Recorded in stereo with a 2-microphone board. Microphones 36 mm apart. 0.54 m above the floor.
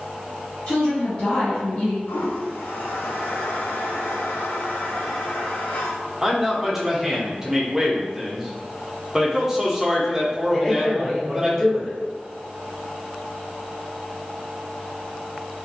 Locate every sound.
0.7 s a woman speaking: 25° left (ahead or behind), 1.6 m
2.1 s a toilet flushing: 85° left, 0.7 m
6.2 s a man speaking: 10° right (ahead or behind), 0.8 m
10.5 s a man speaking: 20° left (ahead or behind), 2.0 m